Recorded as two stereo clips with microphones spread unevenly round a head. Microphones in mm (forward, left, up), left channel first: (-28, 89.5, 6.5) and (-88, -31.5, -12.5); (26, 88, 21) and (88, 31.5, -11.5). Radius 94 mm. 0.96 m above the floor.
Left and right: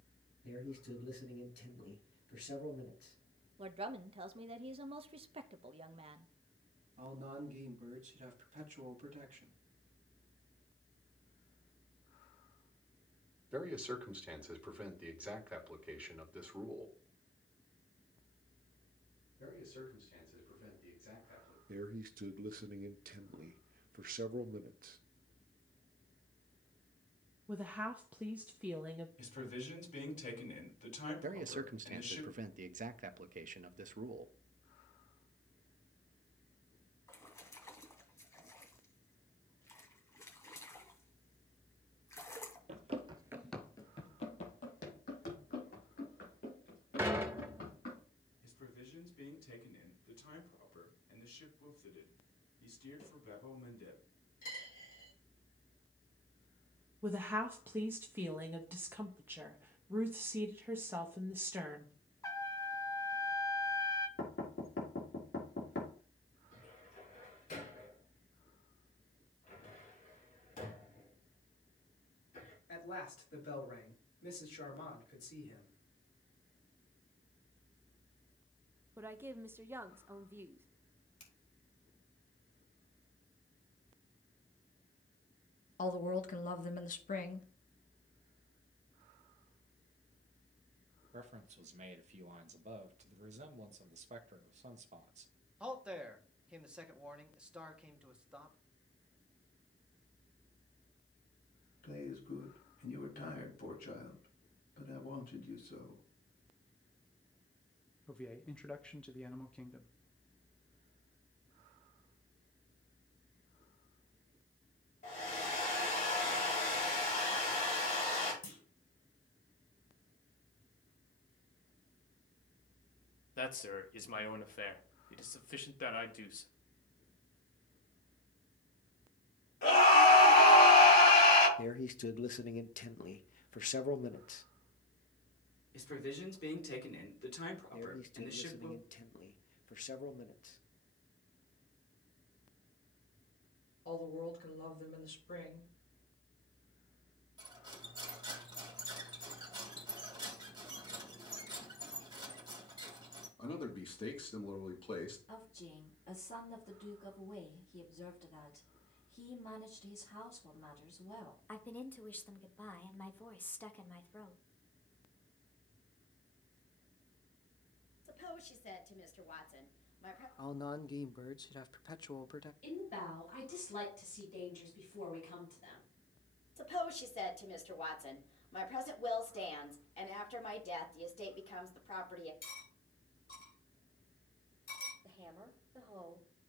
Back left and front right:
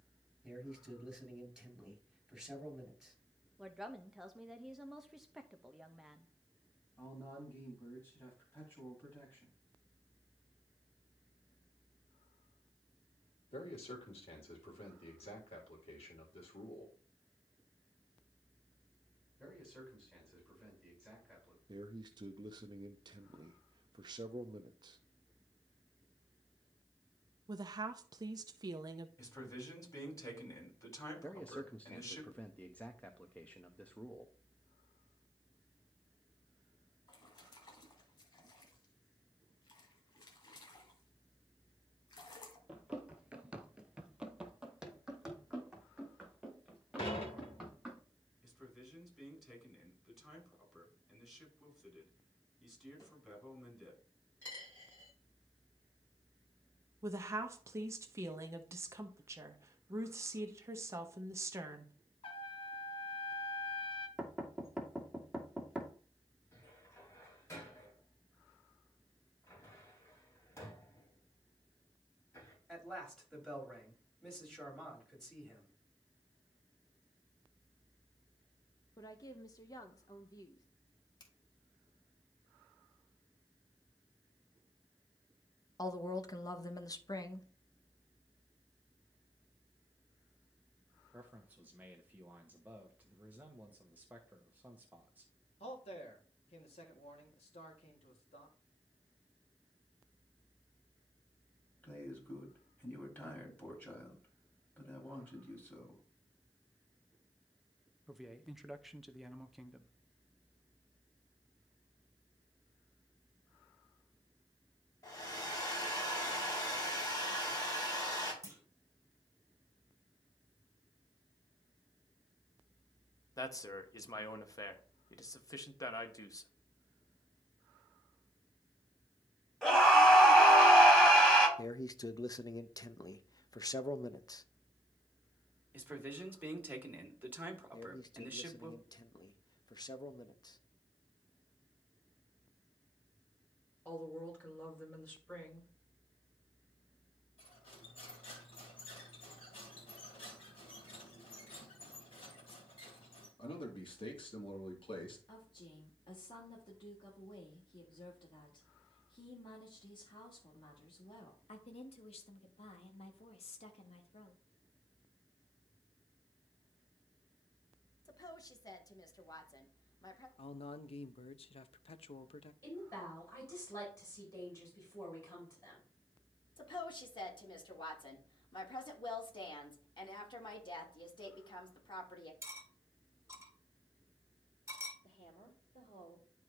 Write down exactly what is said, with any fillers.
There he stood listening intently for several minutes. Lord Drummond tells me that he is a most respectable young man. All non-game birds should have perpetual protection. Various circumstances prevent the exact application of this rule. Various circumstances prevent the exact application. There he stood listening intently for several minutes. With a half-pleased feeling of his provisions being taken in, the time various circumstances the prevent the exact application of this rule. His provisions being taken in, the time proper, and the ship well fitted, he steered for Babo Mendeb. With a half-pleased feeling of discomfiture, Ruth seated herself in the stern. At last the bell rang. Missus Charmant could see him. Would I give Mister Young's own views? All the world can love them in the spring. Reference was made a few lines above to the resemblance of the specter of sunspots. Halt there! Came the second warning. The star came to a stop. Play is good, and you were tired, poor child, but I wanted you so. Bouvier, Introduction to the Animal Kingdom. That, sir, is my own affair. It is sufficient that I do so. There he stood listening intently for several minutes. His provisions being taken in, the time proper, there he stood and the ship listening will... intently for several minutes. All the world can love them in the spring. Another beefsteak, similarly placed. Of Jing, a son of the Duke of Wei, he observed that he managed his household matters well. I've been in to wish them goodbye, and my voice stuck in my throat. Suppose she said to Mister Watson, my pre- All non-game birds should have perpetual protection. In Bao, I dislike to see dangers before we come to them. Suppose she said to Mister Watson, my present will stands, and after my death, the estate becomes the property of... The hammer, the hoe,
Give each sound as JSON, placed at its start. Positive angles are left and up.
{"t": 0.4, "sound": "a man speaking", "azimuth_deg": 45, "distance_m": 6.0}
{"t": 3.6, "sound": "a woman speaking", "azimuth_deg": -105, "distance_m": 0.6}
{"t": 7.0, "sound": "a man speaking", "azimuth_deg": -140, "distance_m": 1.7}
{"t": 13.5, "sound": "a man speaking", "azimuth_deg": 165, "distance_m": 2.5}
{"t": 19.4, "sound": "a man speaking", "azimuth_deg": 50, "distance_m": 5.5}
{"t": 21.7, "sound": "a man speaking", "azimuth_deg": -85, "distance_m": 0.6}
{"t": 27.5, "sound": "a woman speaking", "azimuth_deg": -40, "distance_m": 0.6}
{"t": 29.2, "sound": "a man speaking", "azimuth_deg": 85, "distance_m": 4.5}
{"t": 31.2, "sound": "a man speaking", "azimuth_deg": -135, "distance_m": 0.6}
{"t": 37.1, "sound": "a splash", "azimuth_deg": 125, "distance_m": 1.9}
{"t": 42.7, "sound": "running footsteps", "azimuth_deg": -145, "distance_m": 1.4}
{"t": 47.0, "sound": "dishes clattering", "azimuth_deg": 170, "distance_m": 3.0}
{"t": 48.4, "sound": "a man speaking", "azimuth_deg": 45, "distance_m": 6.0}
{"t": 53.0, "sound": "a snare drum", "azimuth_deg": 95, "distance_m": 4.0}
{"t": 54.4, "sound": "a dropped coin", "azimuth_deg": 70, "distance_m": 6.0}
{"t": 57.0, "sound": "a woman speaking", "azimuth_deg": -50, "distance_m": 1.1}
{"t": 62.2, "sound": "a trumpet", "azimuth_deg": 130, "distance_m": 1.1}
{"t": 64.2, "sound": "knocking", "azimuth_deg": 35, "distance_m": 2.0}
{"t": 66.5, "sound": "a cupboard door", "azimuth_deg": 85, "distance_m": 4.5}
{"t": 72.7, "sound": "a man speaking", "azimuth_deg": 55, "distance_m": 4.5}
{"t": 79.0, "sound": "a woman speaking", "azimuth_deg": -160, "distance_m": 0.7}
{"t": 81.2, "sound": "a finger snap", "azimuth_deg": 100, "distance_m": 3.0}
{"t": 85.8, "sound": "a woman speaking", "azimuth_deg": 80, "distance_m": 1.0}
{"t": 91.1, "sound": "a man speaking", "azimuth_deg": -100, "distance_m": 1.0}
{"t": 95.6, "sound": "a man speaking", "azimuth_deg": 165, "distance_m": 1.6}
{"t": 101.8, "sound": "a man speaking", "azimuth_deg": 65, "distance_m": 4.5}
{"t": 108.1, "sound": "a man speaking", "azimuth_deg": -30, "distance_m": 0.7}
{"t": 115.0, "sound": "a hair dryer", "azimuth_deg": 85, "distance_m": 4.0}
{"t": 118.4, "sound": "a clunk", "azimuth_deg": 80, "distance_m": 6.5}
{"t": 123.4, "sound": "a man speaking", "azimuth_deg": 80, "distance_m": 1.3}
{"t": 129.6, "sound": "a scream", "azimuth_deg": 55, "distance_m": 5.5}
{"t": 131.6, "sound": "a man speaking", "azimuth_deg": 80, "distance_m": 0.8}
{"t": 135.7, "sound": "a man speaking", "azimuth_deg": 25, "distance_m": 2.0}
{"t": 137.7, "sound": "a man speaking", "azimuth_deg": 90, "distance_m": 1.0}
{"t": 143.8, "sound": "a woman speaking", "azimuth_deg": 65, "distance_m": 5.0}
{"t": 147.4, "sound": "cutlery clinking", "azimuth_deg": -175, "distance_m": 2.5}
{"t": 153.4, "sound": "a man speaking", "azimuth_deg": 115, "distance_m": 2.0}
{"t": 155.3, "sound": "a woman speaking", "azimuth_deg": 105, "distance_m": 1.8}
{"t": 161.5, "sound": "a woman speaking", "azimuth_deg": 145, "distance_m": 1.3}
{"t": 168.1, "sound": "a woman speaking", "azimuth_deg": 85, "distance_m": 1.2}
{"t": 170.4, "sound": "a man speaking", "azimuth_deg": 130, "distance_m": 0.6}
{"t": 172.6, "sound": "a woman speaking", "azimuth_deg": 80, "distance_m": 6.0}
{"t": 176.6, "sound": "a woman speaking", "azimuth_deg": 105, "distance_m": 3.0}
{"t": 182.4, "sound": "cutlery clinking", "azimuth_deg": 20, "distance_m": 1.9}
{"t": 185.0, "sound": "a woman speaking", "azimuth_deg": 170, "distance_m": 2.5}